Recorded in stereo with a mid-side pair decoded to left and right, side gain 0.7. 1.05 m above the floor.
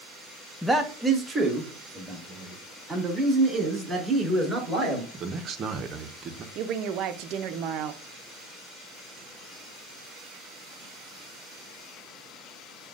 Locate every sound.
0.6 s a man speaking: straight ahead, 0.7 m; by 5.0 s 20° right, 5 m
5.1 s a man speaking: 40° right, 0.8 m
6.5 s a woman speaking: 55° right, 0.6 m